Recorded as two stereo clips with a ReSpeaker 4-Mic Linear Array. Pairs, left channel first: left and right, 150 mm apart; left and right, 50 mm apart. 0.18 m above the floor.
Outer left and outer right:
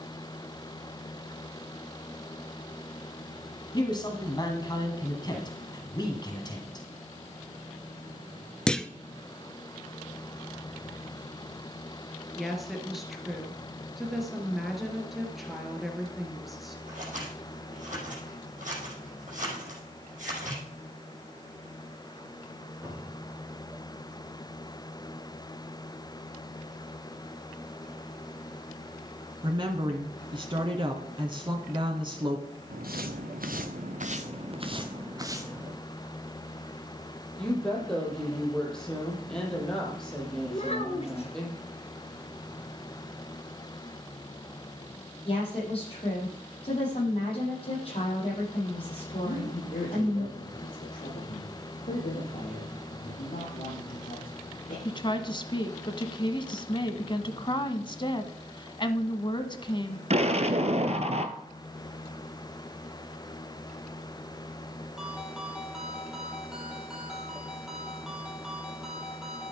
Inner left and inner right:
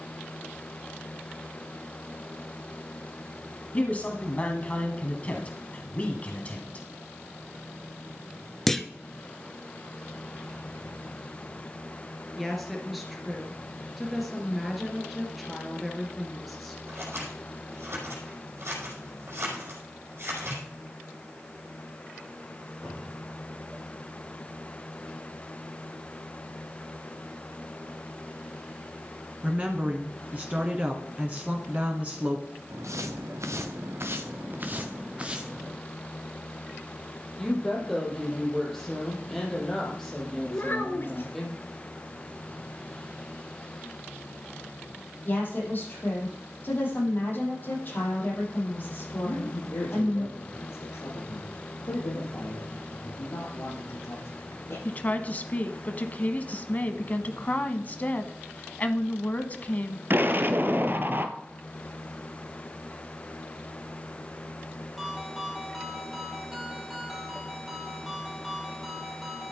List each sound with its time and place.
3.7 s a man speaking: 30° left (ahead or behind), 1.7 m
8.7 s a clunk: 5° left (ahead or behind), 0.7 m
12.4 s a woman speaking: centre (ahead or behind), 2.5 m
16.9 s scissors: 55° right (ahead or behind), 5.5 m
22.8 s a cupboard door: 10° right (ahead or behind), 6.5 m
29.4 s a woman speaking: 35° right (ahead or behind), 1.5 m
32.7 s footsteps: 85° right, 1.7 m; by 35.7 s 15° right (ahead or behind), 2 m
37.4 s a woman speaking: 5° left (ahead or behind), 4.5 m
40.5 s a child speaking: 45° left (ahead or behind), 2 m
45.2 s a woman speaking: 40° left (ahead or behind), 7.5 m
49.2 s a man speaking: 65° left (ahead or behind), 6.5 m
54.9 s a woman speaking: 35° left (ahead or behind), 1.1 m
60.1 s an explosion: 45° right (ahead or behind), 1.1 m
65.0 s a ringtone: 5° right (ahead or behind), 3 m